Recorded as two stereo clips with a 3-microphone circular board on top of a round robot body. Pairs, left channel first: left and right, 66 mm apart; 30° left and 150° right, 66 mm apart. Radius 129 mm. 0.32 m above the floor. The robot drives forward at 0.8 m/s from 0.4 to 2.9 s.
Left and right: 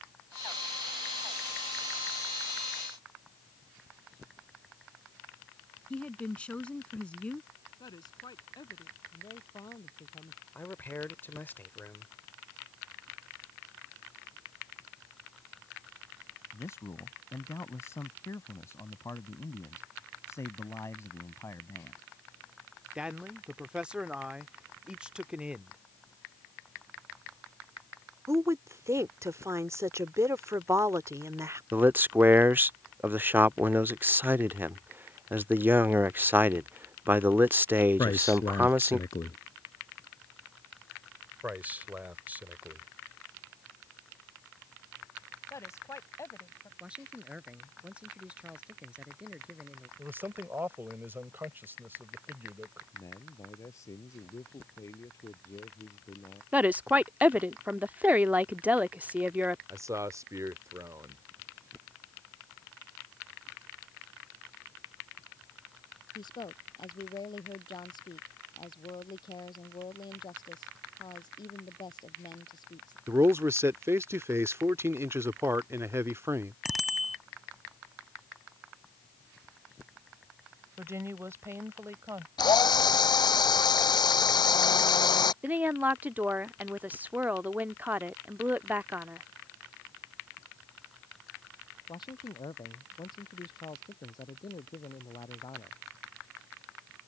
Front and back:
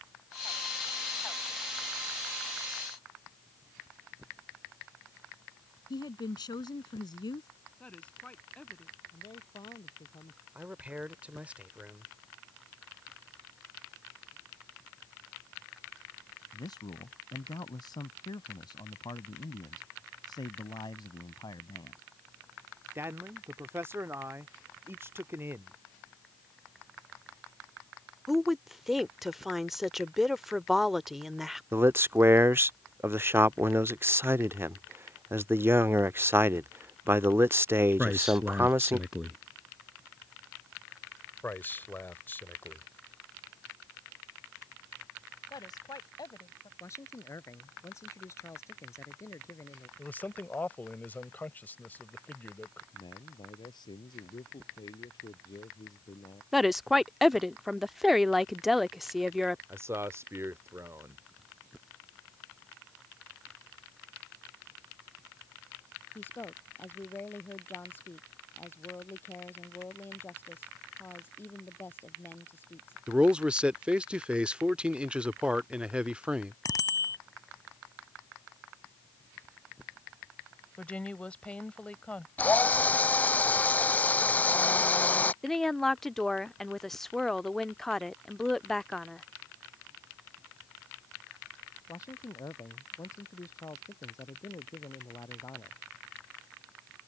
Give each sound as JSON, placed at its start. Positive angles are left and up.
{"t": 5.9, "sound": "a woman speaking", "azimuth_deg": 15}
{"t": 7.8, "sound": "a woman speaking", "azimuth_deg": 105}
{"t": 9.1, "sound": "a man speaking", "azimuth_deg": 55}
{"t": 10.6, "sound": "a man speaking", "azimuth_deg": 145}
{"t": 16.5, "sound": "a man speaking", "azimuth_deg": 40}
{"t": 22.9, "sound": "a man speaking", "azimuth_deg": -155}
{"t": 28.3, "sound": "a woman speaking", "azimuth_deg": -65}
{"t": 31.7, "sound": "a man speaking", "azimuth_deg": -125}
{"t": 38.0, "sound": "a man speaking", "azimuth_deg": 125}
{"t": 41.4, "sound": "a man speaking", "azimuth_deg": -30}
{"t": 45.5, "sound": "a woman speaking", "azimuth_deg": 45}
{"t": 46.8, "sound": "a man speaking", "azimuth_deg": -15}
{"t": 50.0, "sound": "a man speaking", "azimuth_deg": -35}
{"t": 52.9, "sound": "a man speaking", "azimuth_deg": 45}
{"t": 56.5, "sound": "a woman speaking", "azimuth_deg": -65}
{"t": 59.7, "sound": "a man speaking", "azimuth_deg": -110}
{"t": 66.2, "sound": "a woman speaking", "azimuth_deg": 90}
{"t": 73.1, "sound": "a man speaking", "azimuth_deg": -85}
{"t": 76.7, "sound": "a bicycle bell", "azimuth_deg": -5}
{"t": 80.8, "sound": "a woman speaking", "azimuth_deg": -40}
{"t": 82.4, "sound": "a drill", "azimuth_deg": 100}
{"t": 85.4, "sound": "a woman speaking", "azimuth_deg": -50}
{"t": 91.9, "sound": "a man speaking", "azimuth_deg": 75}